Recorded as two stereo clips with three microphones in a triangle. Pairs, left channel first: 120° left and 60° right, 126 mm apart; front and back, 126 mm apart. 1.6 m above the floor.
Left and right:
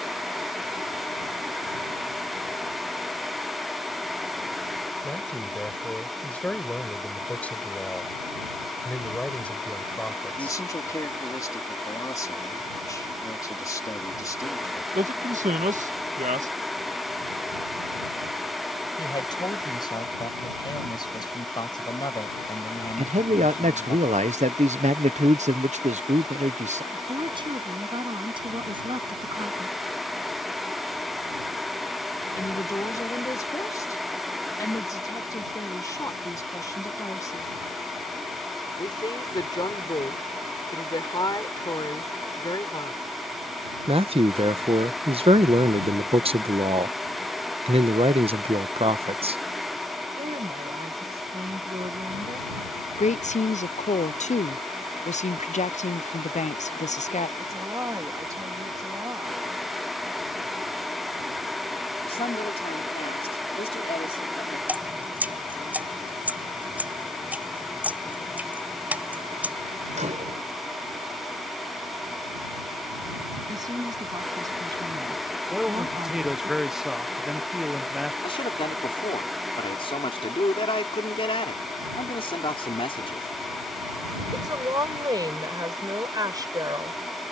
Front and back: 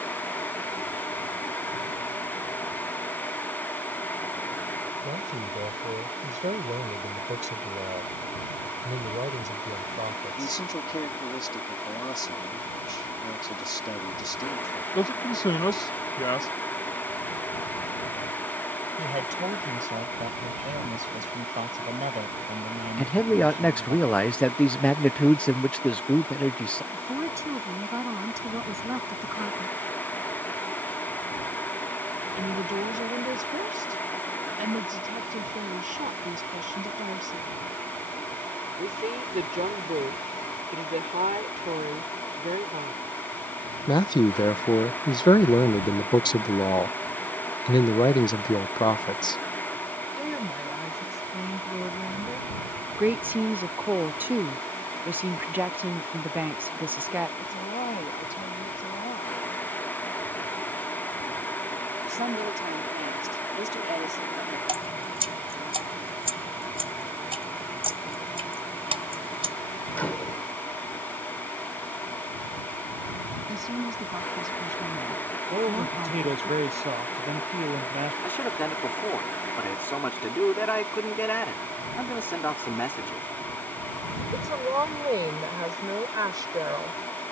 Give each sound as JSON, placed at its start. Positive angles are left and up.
{"t": 5.0, "sound": "a man speaking", "azimuth_deg": -160}
{"t": 10.4, "sound": "a man speaking", "azimuth_deg": 55}
{"t": 14.9, "sound": "a man speaking", "azimuth_deg": -60}
{"t": 19.0, "sound": "a man speaking", "azimuth_deg": 175}
{"t": 23.0, "sound": "a man speaking", "azimuth_deg": -80}
{"t": 26.9, "sound": "a woman speaking", "azimuth_deg": -110}
{"t": 32.4, "sound": "a woman speaking", "azimuth_deg": -175}
{"t": 38.8, "sound": "a woman speaking", "azimuth_deg": 175}
{"t": 43.9, "sound": "a man speaking", "azimuth_deg": -45}
{"t": 50.2, "sound": "a woman speaking", "azimuth_deg": -90}
{"t": 53.0, "sound": "a woman speaking", "azimuth_deg": 105}
{"t": 57.4, "sound": "a woman speaking", "azimuth_deg": 5}
{"t": 62.0, "sound": "a woman speaking", "azimuth_deg": 160}
{"t": 64.7, "sound": "dripping", "azimuth_deg": -135}
{"t": 69.9, "sound": "a microwave", "azimuth_deg": -75}
{"t": 73.5, "sound": "a woman speaking", "azimuth_deg": -120}
{"t": 75.5, "sound": "a man speaking", "azimuth_deg": -145}
{"t": 78.2, "sound": "a man speaking", "azimuth_deg": 75}
{"t": 84.3, "sound": "a woman speaking", "azimuth_deg": -120}